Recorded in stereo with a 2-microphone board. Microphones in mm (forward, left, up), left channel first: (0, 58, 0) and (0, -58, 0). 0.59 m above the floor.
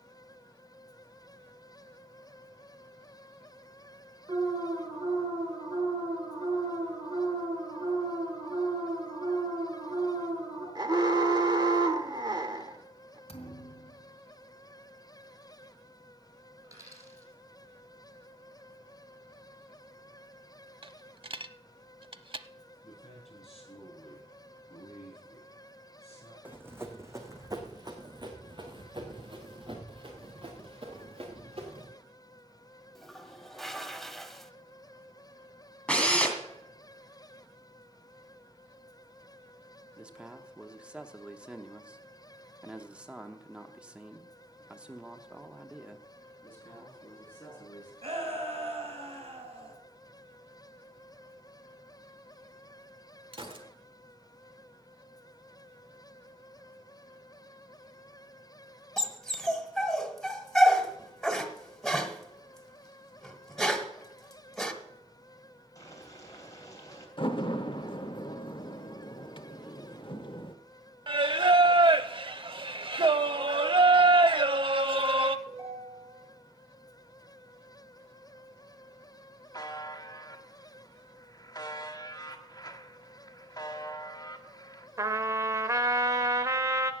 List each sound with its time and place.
4.3 s an alarm: 45° right (ahead or behind), 5 m
10.8 s an alarm: 40° right (ahead or behind), 1.2 m
13.3 s a thud: 60° left (ahead or behind), 1.8 m
16.6 s a dropped coin: 30° right (ahead or behind), 3.5 m
20.8 s a dropped coin: 50° right (ahead or behind), 0.6 m
22.8 s a man speaking: 55° left (ahead or behind), 9 m
26.4 s running footsteps: 15° right (ahead or behind), 2.0 m; by 31.9 s 60° right (ahead or behind), 5 m
33.0 s a toilet flushing: centre (ahead or behind), 0.8 m
35.9 s a drill: 10° left (ahead or behind), 2 m
40.0 s a man speaking: 10° right (ahead or behind), 1.0 m
46.4 s a man speaking: 15° left (ahead or behind), 7 m
48.0 s a shout: 65° right (ahead or behind), 5 m
53.3 s a gunshot: 50° right (ahead or behind), 1.5 m
59.0 s a dog barking: 5° left (ahead or behind), 1.4 m
65.8 s boiling: 30° left (ahead or behind), 2.5 m
67.2 s a door slam: 45° left (ahead or behind), 0.9 m
71.1 s singing: 50° right (ahead or behind), 0.5 m
75.5 s a ringtone: 50° right (ahead or behind), 6 m
79.5 s a buzzer: 35° left (ahead or behind), 1.4 m
85.0 s a trumpet: 30° right (ahead or behind), 0.7 m